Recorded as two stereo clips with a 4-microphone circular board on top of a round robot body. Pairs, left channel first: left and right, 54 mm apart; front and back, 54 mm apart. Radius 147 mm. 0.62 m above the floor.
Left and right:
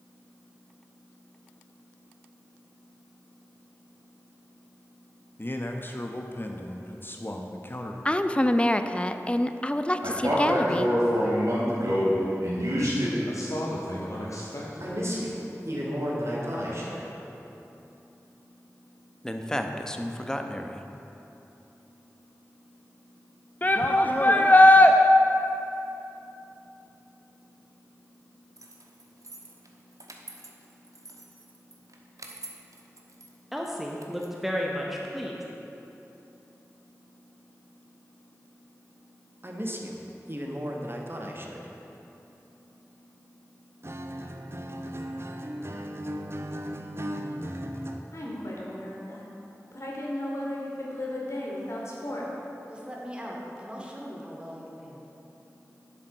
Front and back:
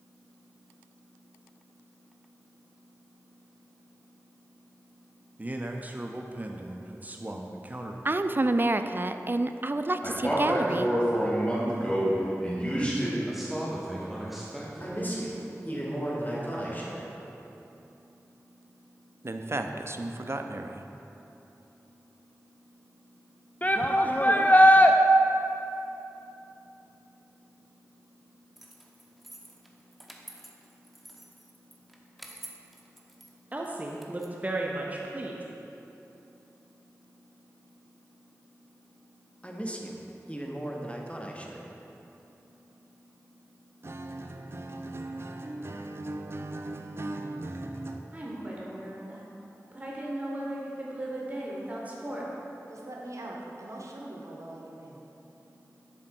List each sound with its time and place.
5.4 s a man speaking: 130° left, 0.9 m
8.1 s a woman speaking: 150° left, 0.6 m
10.0 s a man speaking: 70° right, 4 m
13.3 s a man speaking: 95° left, 1.3 m
14.8 s a man speaking: 55° right, 3 m
19.2 s a man speaking: 165° left, 0.9 m
23.6 s a shout: 45° left, 0.6 m
28.6 s keys jangling: 90° right, 1.2 m
33.5 s a woman speaking: 170° right, 1.2 m
39.4 s a man speaking: 60° right, 1.6 m
43.8 s a guitar: 135° right, 0.5 m
48.1 s a woman speaking: 120° left, 2.5 m
52.7 s a woman speaking: 160° right, 1.8 m